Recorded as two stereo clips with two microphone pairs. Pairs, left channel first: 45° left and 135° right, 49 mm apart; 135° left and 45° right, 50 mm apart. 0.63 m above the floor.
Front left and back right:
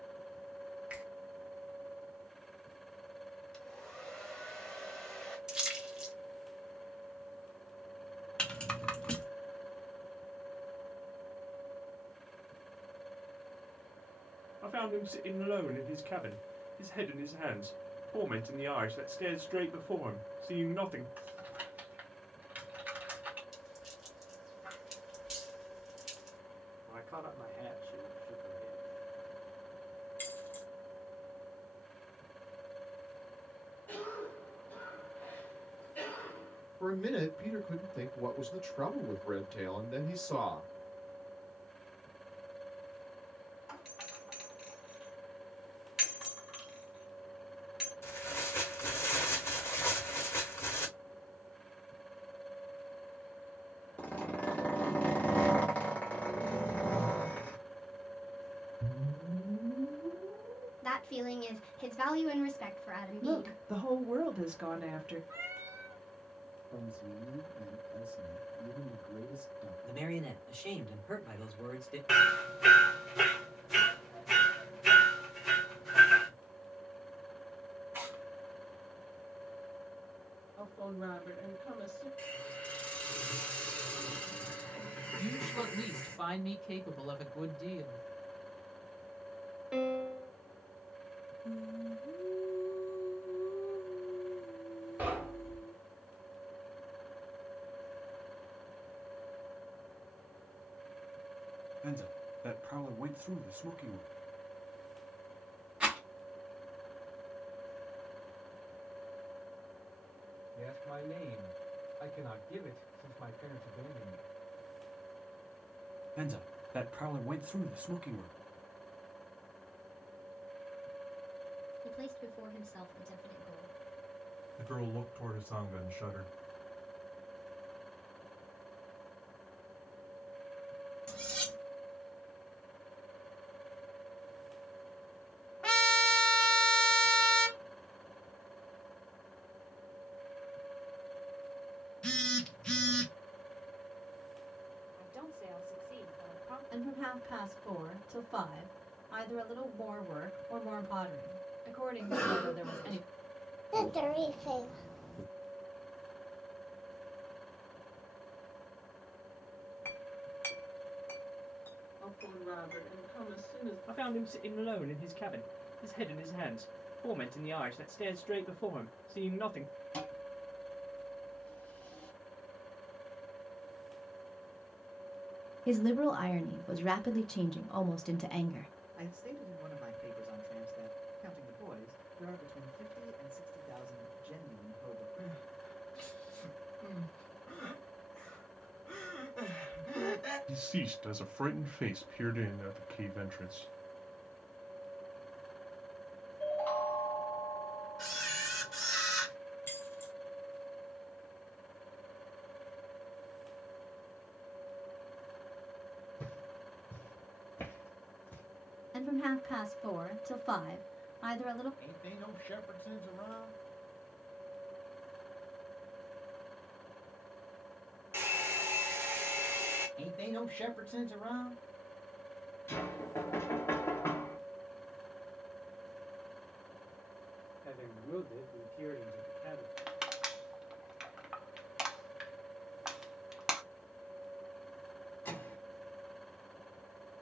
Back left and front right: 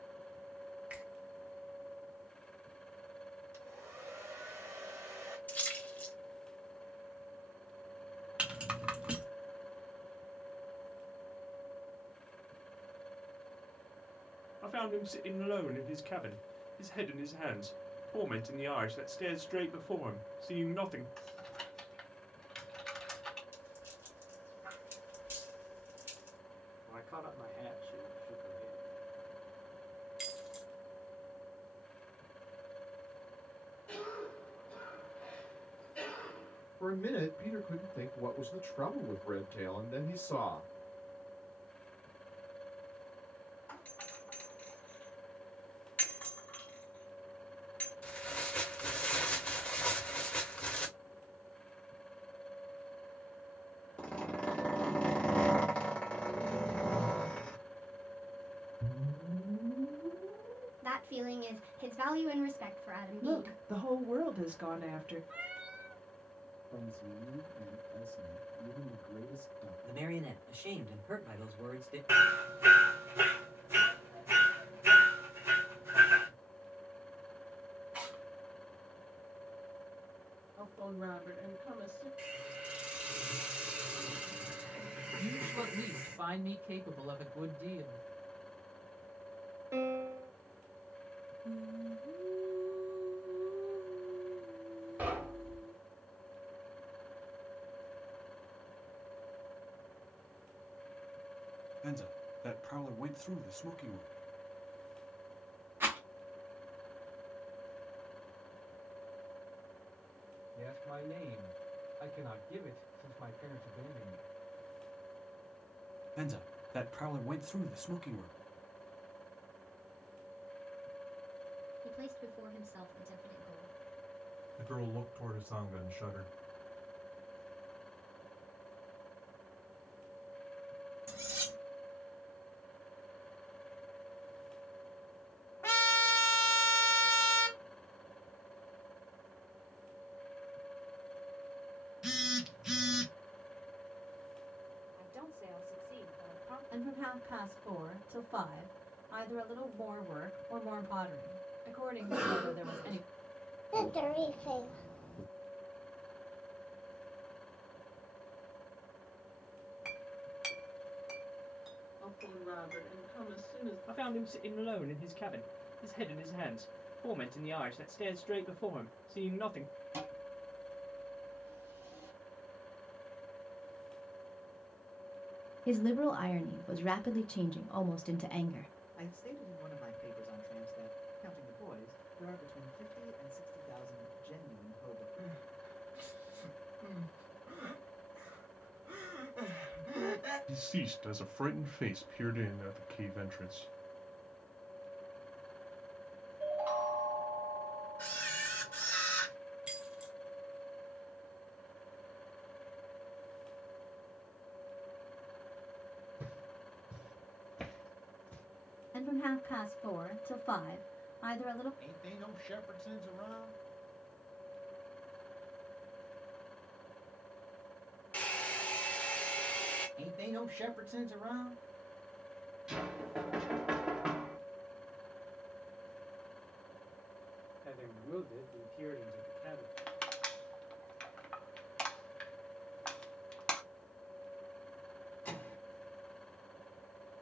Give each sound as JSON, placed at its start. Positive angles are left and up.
{"t": 0.9, "sound": "a finger snap", "azimuth_deg": -85, "distance_m": 1.1}
{"t": 3.5, "sound": "a hair dryer", "azimuth_deg": -35, "distance_m": 1.2}
{"t": 5.5, "sound": "a splash", "azimuth_deg": 160, "distance_m": 0.8}
{"t": 8.4, "sound": "a rattle", "azimuth_deg": -5, "distance_m": 0.7}
{"t": 14.6, "sound": "a man speaking", "azimuth_deg": -135, "distance_m": 0.9}
{"t": 21.2, "sound": "typing on a keyboard", "azimuth_deg": -150, "distance_m": 0.7}
{"t": 23.5, "sound": "a rattle", "azimuth_deg": -55, "distance_m": 1.5}
{"t": 26.9, "sound": "a man speaking", "azimuth_deg": -105, "distance_m": 1.5}
{"t": 30.2, "sound": "keys jangling", "azimuth_deg": 35, "distance_m": 0.8}
{"t": 33.9, "sound": "a cough", "azimuth_deg": 80, "distance_m": 1.7}
{"t": 36.8, "sound": "a man speaking", "azimuth_deg": 120, "distance_m": 1.2}
{"t": 43.7, "sound": "a doorbell", "azimuth_deg": 150, "distance_m": 1.7}
{"t": 48.0, "sound": "tearing paper", "azimuth_deg": 70, "distance_m": 1.1}
{"t": 54.0, "sound": "a zipper", "azimuth_deg": 80, "distance_m": 1.3}
{"t": 58.8, "sound": "a whoosh", "azimuth_deg": -125, "distance_m": 0.8}
{"t": 60.8, "sound": "a woman speaking", "azimuth_deg": -25, "distance_m": 0.9}
{"t": 63.2, "sound": "a woman speaking", "azimuth_deg": -80, "distance_m": 0.7}
{"t": 65.3, "sound": "a cat meowing", "azimuth_deg": -110, "distance_m": 0.5}
{"t": 66.7, "sound": "a man speaking", "azimuth_deg": 175, "distance_m": 1.4}
{"t": 69.8, "sound": "a man speaking", "azimuth_deg": -30, "distance_m": 1.6}
{"t": 72.1, "sound": "hammering", "azimuth_deg": -45, "distance_m": 0.9}
{"t": 77.9, "sound": "tearing paper", "azimuth_deg": -100, "distance_m": 1.4}
{"t": 80.6, "sound": "a woman speaking", "azimuth_deg": -50, "distance_m": 1.7}
{"t": 82.2, "sound": "a hiss", "azimuth_deg": -5, "distance_m": 1.5}
{"t": 85.2, "sound": "a woman speaking", "azimuth_deg": -35, "distance_m": 0.9}
{"t": 89.7, "sound": "a piano", "azimuth_deg": -60, "distance_m": 0.6}
{"t": 91.4, "sound": "singing", "azimuth_deg": 10, "distance_m": 0.7}
{"t": 95.0, "sound": "knocking", "azimuth_deg": -85, "distance_m": 1.6}
{"t": 101.8, "sound": "a man speaking", "azimuth_deg": -140, "distance_m": 0.6}
{"t": 105.8, "sound": "a rattle", "azimuth_deg": -70, "distance_m": 1.3}
{"t": 110.5, "sound": "a man speaking", "azimuth_deg": -40, "distance_m": 1.8}
{"t": 116.2, "sound": "a man speaking", "azimuth_deg": -110, "distance_m": 0.7}
{"t": 121.8, "sound": "a woman speaking", "azimuth_deg": -20, "distance_m": 1.9}
{"t": 124.6, "sound": "a man speaking", "azimuth_deg": -90, "distance_m": 2.0}
{"t": 131.1, "sound": "cutlery clinking", "azimuth_deg": -25, "distance_m": 1.8}
{"t": 135.6, "sound": "a trumpet", "azimuth_deg": 115, "distance_m": 0.9}
{"t": 142.0, "sound": "a phone buzzing", "azimuth_deg": 5, "distance_m": 0.7}
{"t": 145.0, "sound": "a woman speaking", "azimuth_deg": -75, "distance_m": 1.6}
{"t": 146.7, "sound": "a woman speaking", "azimuth_deg": -60, "distance_m": 1.7}
{"t": 152.0, "sound": "a cough", "azimuth_deg": -15, "distance_m": 0.9}
{"t": 153.7, "sound": "a child speaking", "azimuth_deg": 120, "distance_m": 0.5}
{"t": 159.8, "sound": "a clink", "azimuth_deg": 30, "distance_m": 1.0}
{"t": 162.0, "sound": "a woman speaking", "azimuth_deg": 85, "distance_m": 1.5}
{"t": 163.9, "sound": "a man speaking", "azimuth_deg": 80, "distance_m": 0.8}
{"t": 169.9, "sound": "a thud", "azimuth_deg": -20, "distance_m": 1.6}
{"t": 175.7, "sound": "a woman speaking", "azimuth_deg": 100, "distance_m": 0.6}
{"t": 179.0, "sound": "a man speaking", "azimuth_deg": 180, "distance_m": 1.0}
{"t": 185.2, "sound": "crying", "azimuth_deg": -30, "distance_m": 1.7}
{"t": 190.5, "sound": "a man speaking", "azimuth_deg": -85, "distance_m": 0.6}
{"t": 196.4, "sound": "a chime", "azimuth_deg": -5, "distance_m": 0.9}
{"t": 198.0, "sound": "a camera shutter", "azimuth_deg": 130, "distance_m": 1.3}
{"t": 199.7, "sound": "keys jangling", "azimuth_deg": 20, "distance_m": 1.0}
{"t": 206.2, "sound": "footsteps", "azimuth_deg": -5, "distance_m": 1.2}
{"t": 208.9, "sound": "a woman speaking", "azimuth_deg": 135, "distance_m": 1.0}
{"t": 211.8, "sound": "a man speaking", "azimuth_deg": 60, "distance_m": 0.9}
{"t": 218.1, "sound": "a hair dryer", "azimuth_deg": -165, "distance_m": 0.8}
{"t": 220.0, "sound": "a man speaking", "azimuth_deg": -10, "distance_m": 1.5}
{"t": 222.7, "sound": "knocking", "azimuth_deg": 25, "distance_m": 0.8}
{"t": 227.6, "sound": "a man speaking", "azimuth_deg": 70, "distance_m": 1.2}
{"t": 229.8, "sound": "crushing", "azimuth_deg": 170, "distance_m": 0.7}
{"t": 235.2, "sound": "a microwave", "azimuth_deg": 85, "distance_m": 1.4}